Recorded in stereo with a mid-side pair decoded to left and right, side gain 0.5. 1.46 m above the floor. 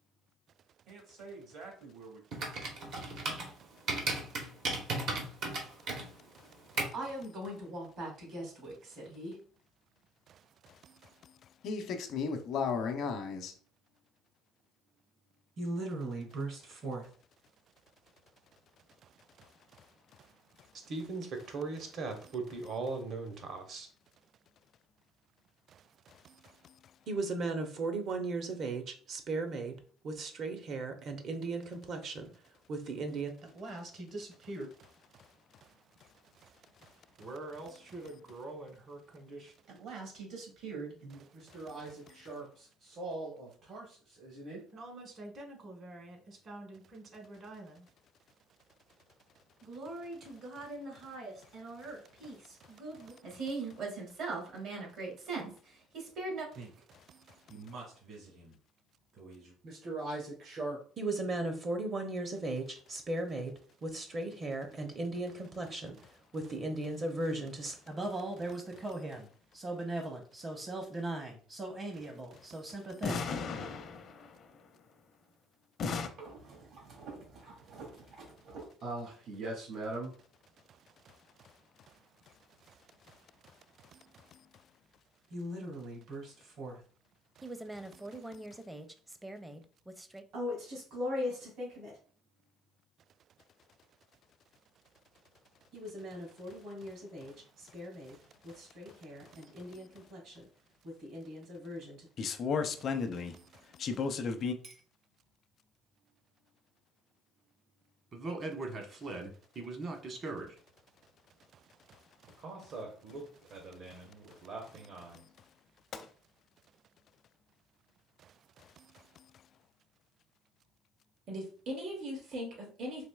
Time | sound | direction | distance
0.9 | a man speaking | 70° right | 1.7 m
2.3 | typing on a keyboard | 65° right | 1.1 m
6.9 | a woman speaking | 70° right | 2 m
11.6 | a man speaking | 65° left | 0.7 m
15.6 | a woman speaking | 60° right | 1.9 m
20.8 | a man speaking | 55° right | 0.9 m
27.1 | a woman speaking | 55° right | 0.7 m
33.4 | a man speaking | 60° right | 1.2 m
37.2 | a man speaking | 50° right | 1.2 m
39.7 | a man speaking | 70° right | 1.7 m
41.3 | a man speaking | 60° right | 1.3 m
44.7 | a woman speaking | 50° right | 1.3 m
49.6 | a woman speaking | 60° right | 1.7 m
53.2 | a woman speaking | 70° right | 1.7 m
56.5 | a man speaking | 60° right | 1.7 m
59.6 | a man speaking | 55° right | 2 m
61.0 | a woman speaking | 40° right | 0.7 m
67.9 | a man speaking | 35° right | 0.8 m
73.0 | an explosion | 55° left | 0.5 m
76.2 | breathing | 65° right | 1.8 m
78.8 | a man speaking | 60° right | 1.9 m
85.3 | a woman speaking | 65° right | 1.9 m
87.4 | a woman speaking | 10° right | 0.5 m
90.3 | a woman speaking | 65° right | 2 m
95.7 | a woman speaking | 65° right | 2 m
102.2 | a man speaking | 50° left | 0.5 m
104.6 | a clink | 45° right | 1.2 m
108.1 | a man speaking | 45° right | 1.1 m
112.3 | a man speaking | 60° right | 1.0 m
115.9 | a gunshot | 55° left | 0.5 m
121.3 | a woman speaking | 55° right | 2.5 m